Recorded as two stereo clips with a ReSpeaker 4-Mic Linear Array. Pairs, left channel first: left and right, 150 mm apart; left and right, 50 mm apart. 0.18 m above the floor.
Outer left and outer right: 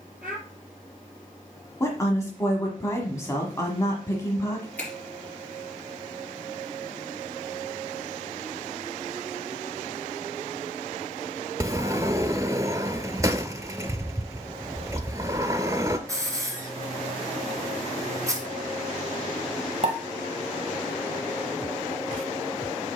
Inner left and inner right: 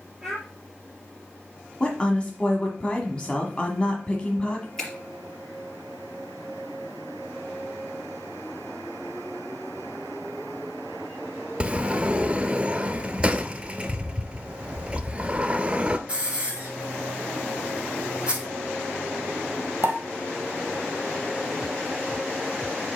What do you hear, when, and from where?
0.2 s a child speaking: 5° right (ahead or behind), 3 m
1.8 s a woman speaking: 20° left (ahead or behind), 1.2 m
4.8 s a finger snap: 10° left (ahead or behind), 3.5 m
11.6 s a sliding door: 25° right (ahead or behind), 0.5 m
16.1 s a hiss: 20° right (ahead or behind), 1.4 m
19.8 s a pop: 50° right (ahead or behind), 1.5 m